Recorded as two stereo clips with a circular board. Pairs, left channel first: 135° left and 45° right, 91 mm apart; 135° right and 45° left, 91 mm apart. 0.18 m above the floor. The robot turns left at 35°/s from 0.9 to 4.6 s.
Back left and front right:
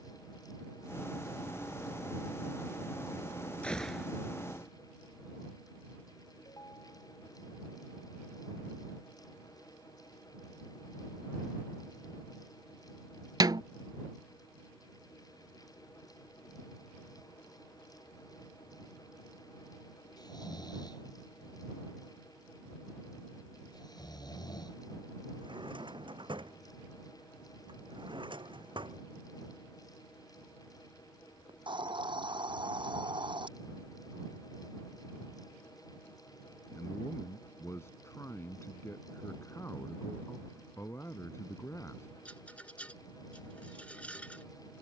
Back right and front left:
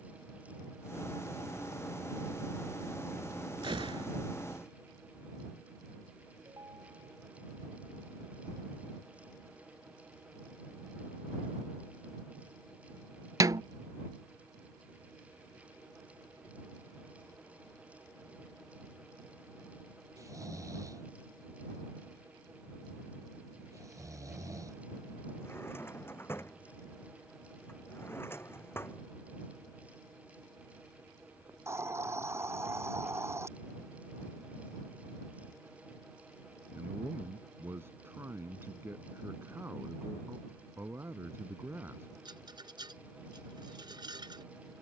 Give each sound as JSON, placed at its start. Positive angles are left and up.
{"t": 3.6, "sound": "a gunshot", "azimuth_deg": 60}
{"t": 6.5, "sound": "a ringtone", "azimuth_deg": 90}
{"t": 13.4, "sound": "a snare drum", "azimuth_deg": -5}
{"t": 20.2, "sound": "snoring", "azimuth_deg": 95}
{"t": 25.4, "sound": "a drawer", "azimuth_deg": -70}
{"t": 31.5, "sound": "a hiss", "azimuth_deg": -15}
{"t": 36.7, "sound": "a man speaking", "azimuth_deg": 90}
{"t": 42.2, "sound": "a rattle", "azimuth_deg": 60}